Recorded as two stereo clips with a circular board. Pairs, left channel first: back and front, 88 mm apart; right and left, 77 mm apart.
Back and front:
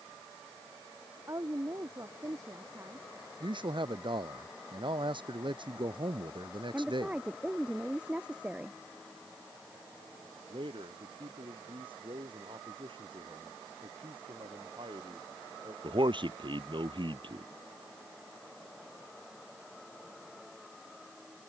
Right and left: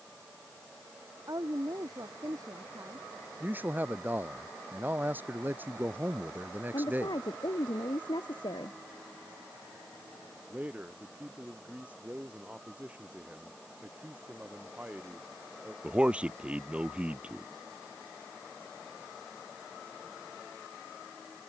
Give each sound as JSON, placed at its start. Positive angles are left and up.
{"t": 1.3, "sound": "a woman speaking", "azimuth_deg": 50}
{"t": 3.4, "sound": "a man speaking", "azimuth_deg": 25}
{"t": 6.7, "sound": "a woman speaking", "azimuth_deg": -75}
{"t": 10.5, "sound": "a man speaking", "azimuth_deg": 20}
{"t": 15.8, "sound": "a man speaking", "azimuth_deg": 15}